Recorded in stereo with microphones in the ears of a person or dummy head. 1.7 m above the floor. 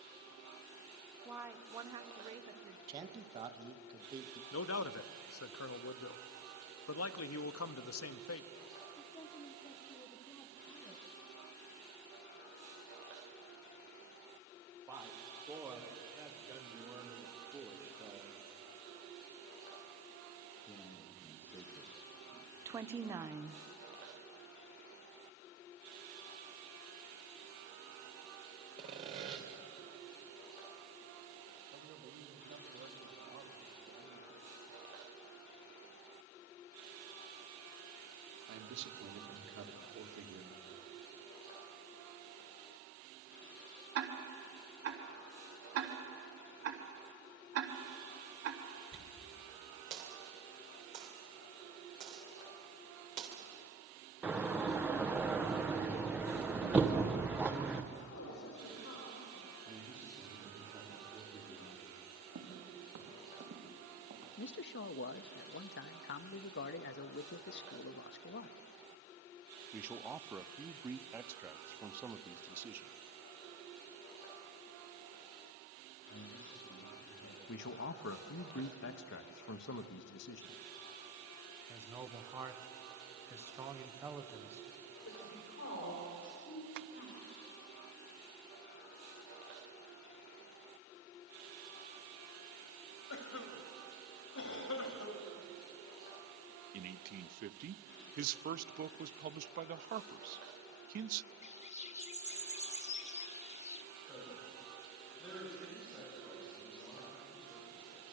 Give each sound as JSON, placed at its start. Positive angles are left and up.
{"t": 1.2, "sound": "a woman speaking", "side_deg": -10, "distance_m": 0.5}
{"t": 2.9, "sound": "a man speaking", "side_deg": -20, "distance_m": 1.4}
{"t": 4.5, "sound": "a man speaking", "side_deg": 80, "distance_m": 0.8}
{"t": 9.0, "sound": "a woman speaking", "side_deg": 10, "distance_m": 1.3}
{"t": 14.9, "sound": "a man speaking", "side_deg": -25, "distance_m": 3.0}
{"t": 20.7, "sound": "a man speaking", "side_deg": 5, "distance_m": 1.8}
{"t": 22.6, "sound": "a woman speaking", "side_deg": -20, "distance_m": 0.7}
{"t": 28.8, "sound": "sawing", "side_deg": -35, "distance_m": 2.0}
{"t": 31.7, "sound": "a man speaking", "side_deg": -65, "distance_m": 3.5}
{"t": 38.5, "sound": "a man speaking", "side_deg": -70, "distance_m": 2.5}
{"t": 44.0, "sound": "ticking", "side_deg": -70, "distance_m": 2.5}
{"t": 48.9, "sound": "a dropped coin", "side_deg": -50, "distance_m": 3.5}
{"t": 54.2, "sound": "a door slam", "side_deg": -15, "distance_m": 0.9}
{"t": 57.9, "sound": "a woman speaking", "side_deg": 60, "distance_m": 6.5}
{"t": 59.6, "sound": "a man speaking", "side_deg": -35, "distance_m": 4.5}
{"t": 62.4, "sound": "footsteps", "side_deg": -70, "distance_m": 5.0}
{"t": 64.4, "sound": "a man speaking", "side_deg": 55, "distance_m": 0.8}
{"t": 69.7, "sound": "a man speaking", "side_deg": 0, "distance_m": 0.6}
{"t": 76.1, "sound": "a man speaking", "side_deg": 65, "distance_m": 4.5}
{"t": 77.5, "sound": "a man speaking", "side_deg": 60, "distance_m": 0.9}
{"t": 81.7, "sound": "a man speaking", "side_deg": -25, "distance_m": 1.5}
{"t": 85.0, "sound": "a woman speaking", "side_deg": 65, "distance_m": 5.5}
{"t": 86.8, "sound": "tapping", "side_deg": -50, "distance_m": 0.5}
{"t": 93.1, "sound": "a cough", "side_deg": 75, "distance_m": 3.0}
{"t": 96.7, "sound": "a man speaking", "side_deg": -40, "distance_m": 0.6}
{"t": 101.4, "sound": "a bird", "side_deg": 45, "distance_m": 0.7}
{"t": 104.1, "sound": "a man speaking", "side_deg": 0, "distance_m": 8.5}